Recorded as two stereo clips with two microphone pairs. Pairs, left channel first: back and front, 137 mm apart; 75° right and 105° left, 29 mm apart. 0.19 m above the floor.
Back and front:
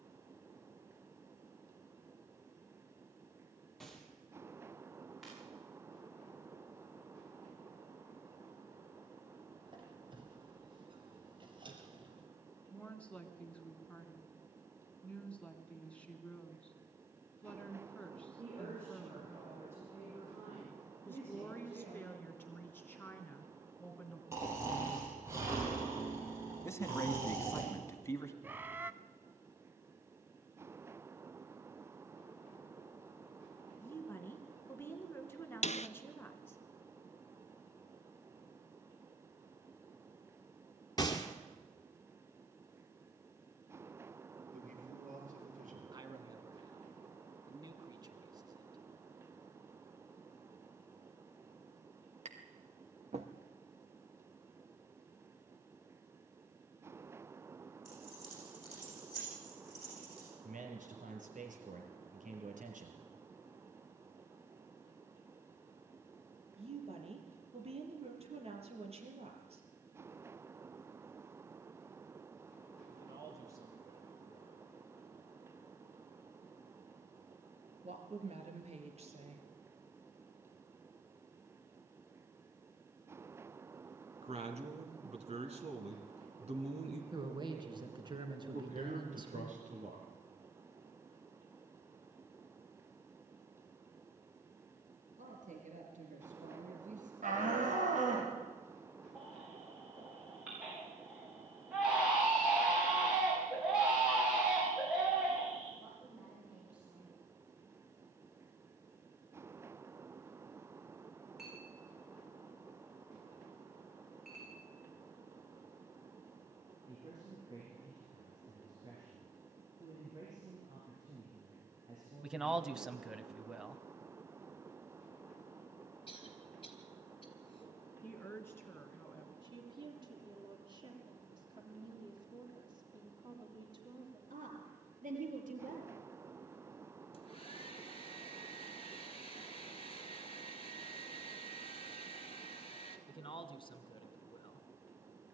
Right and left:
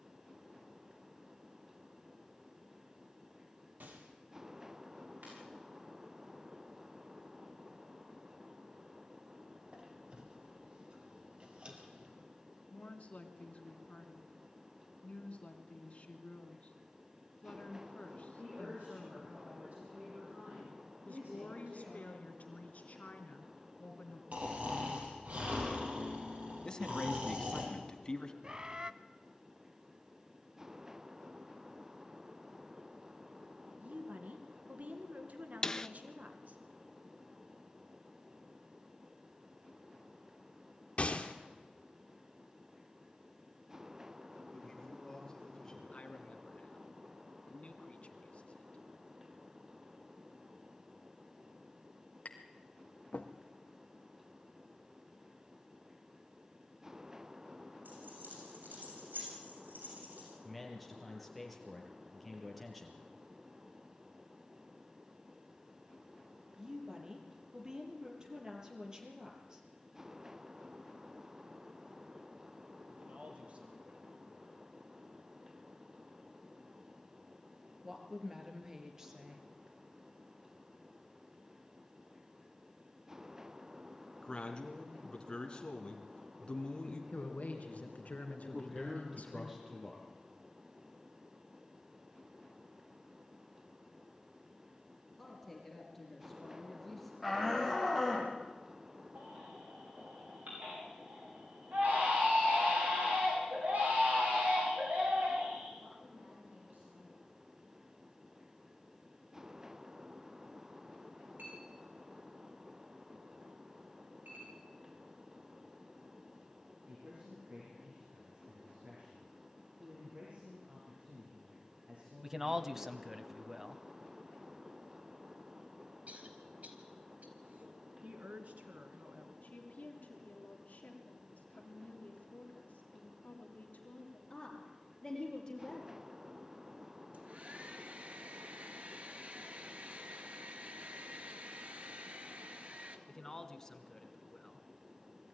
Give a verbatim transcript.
Words like these we parted, news like these she rose, fluttering first and further. His glorious failure to reach China opened the whole. This had raised the excitement to feverish. You, Bunny, will be in the room to announce when she arrives. I remember now. The new creature uses it. Managed to find space for it and came to attention. You, Bunny, will be in the room to announce her when she arrives. We can all do some good. What would Madame Page say? Gradually, but very slowly, the moon... There were wages that the Germans would be prepared to trust to luck. I'll take it up to her, Squire, if you... A person of great intelligence and discretion, who embracing opportunity has so... We can all do some good if we will. He urged her, however. She appeared to their Lord Chamberlain to come immediate quarters, and probably two of them. Ah, then he will do well. We can all do some good if we will.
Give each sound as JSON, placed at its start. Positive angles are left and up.
{"t": 3.8, "sound": "a gunshot", "azimuth_deg": 90, "distance_m": 2.5}
{"t": 5.2, "sound": "a ringtone", "azimuth_deg": 90, "distance_m": 10.0}
{"t": 9.7, "sound": "a squeak", "azimuth_deg": 50, "distance_m": 3.0}
{"t": 12.7, "sound": "a woman speaking", "azimuth_deg": -105, "distance_m": 2.0}
{"t": 18.4, "sound": "a woman speaking", "azimuth_deg": 70, "distance_m": 8.5}
{"t": 21.1, "sound": "a woman speaking", "azimuth_deg": -110, "distance_m": 2.5}
{"t": 24.3, "sound": "snoring", "azimuth_deg": 65, "distance_m": 5.0}
{"t": 26.6, "sound": "a man speaking", "azimuth_deg": -125, "distance_m": 1.6}
{"t": 28.4, "sound": "a bird", "azimuth_deg": 65, "distance_m": 0.7}
{"t": 33.8, "sound": "a woman speaking", "azimuth_deg": 110, "distance_m": 2.0}
{"t": 35.6, "sound": "a snare drum", "azimuth_deg": -150, "distance_m": 0.6}
{"t": 41.0, "sound": "a gunshot", "azimuth_deg": -120, "distance_m": 1.6}
{"t": 44.5, "sound": "a man speaking", "azimuth_deg": -5, "distance_m": 5.0}
{"t": 45.9, "sound": "a man speaking", "azimuth_deg": -50, "distance_m": 1.9}
{"t": 52.2, "sound": "tapping", "azimuth_deg": -35, "distance_m": 1.8}
{"t": 57.9, "sound": "keys jangling", "azimuth_deg": 115, "distance_m": 7.5}
{"t": 60.4, "sound": "a man speaking", "azimuth_deg": 15, "distance_m": 4.0}
{"t": 66.6, "sound": "a woman speaking", "azimuth_deg": 40, "distance_m": 4.0}
{"t": 72.9, "sound": "a man speaking", "azimuth_deg": 65, "distance_m": 5.5}
{"t": 77.8, "sound": "a woman speaking", "azimuth_deg": 35, "distance_m": 3.0}
{"t": 84.2, "sound": "a man speaking", "azimuth_deg": -20, "distance_m": 2.0}
{"t": 87.1, "sound": "a man speaking", "azimuth_deg": -55, "distance_m": 3.0}
{"t": 88.5, "sound": "a man speaking", "azimuth_deg": 20, "distance_m": 6.0}
{"t": 95.2, "sound": "a woman speaking", "azimuth_deg": 10, "distance_m": 3.5}
{"t": 97.2, "sound": "a shout", "azimuth_deg": 20, "distance_m": 6.5}
{"t": 99.2, "sound": "a baby crying", "azimuth_deg": 80, "distance_m": 7.0}
{"t": 105.8, "sound": "a woman speaking", "azimuth_deg": 80, "distance_m": 6.5}
{"t": 111.4, "sound": "a clink", "azimuth_deg": 85, "distance_m": 7.0}
{"t": 116.9, "sound": "a man speaking", "azimuth_deg": 60, "distance_m": 4.5}
{"t": 122.2, "sound": "a man speaking", "azimuth_deg": 75, "distance_m": 1.2}
{"t": 126.1, "sound": "a cough", "azimuth_deg": 130, "distance_m": 4.0}
{"t": 128.0, "sound": "a woman speaking", "azimuth_deg": 105, "distance_m": 2.5}
{"t": 129.4, "sound": "a woman speaking", "azimuth_deg": -55, "distance_m": 3.0}
{"t": 134.3, "sound": "a woman speaking", "azimuth_deg": -10, "distance_m": 5.0}
{"t": 137.1, "sound": "a hair dryer", "azimuth_deg": 135, "distance_m": 1.7}
{"t": 143.1, "sound": "a man speaking", "azimuth_deg": -145, "distance_m": 1.7}